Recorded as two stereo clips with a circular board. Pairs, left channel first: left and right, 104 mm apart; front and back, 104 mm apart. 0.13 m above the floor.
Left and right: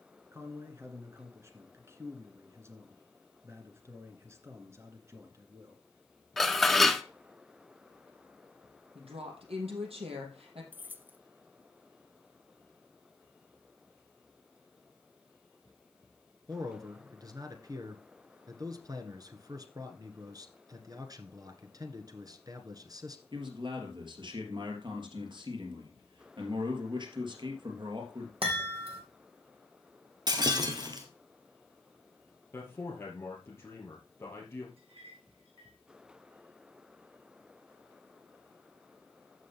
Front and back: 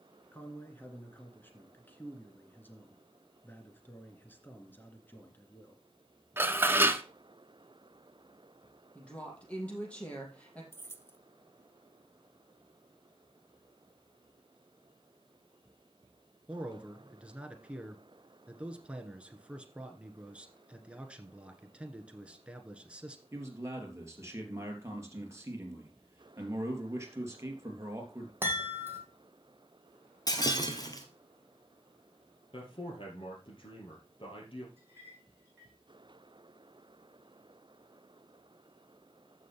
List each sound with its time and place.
0.3 s a man speaking: 55° right, 2.0 m
6.4 s dishes clattering: 175° left, 0.8 m
8.9 s a woman speaking: 80° right, 3.5 m
10.7 s keys jangling: 40° right, 0.8 m
16.5 s a man speaking: 110° right, 1.5 m
23.3 s a man speaking: 120° right, 2.5 m
28.4 s a chime: 110° right, 2.5 m
30.3 s breaking glass: 50° right, 1.9 m
32.5 s a man speaking: 25° left, 3 m
34.8 s a clink: 115° right, 6 m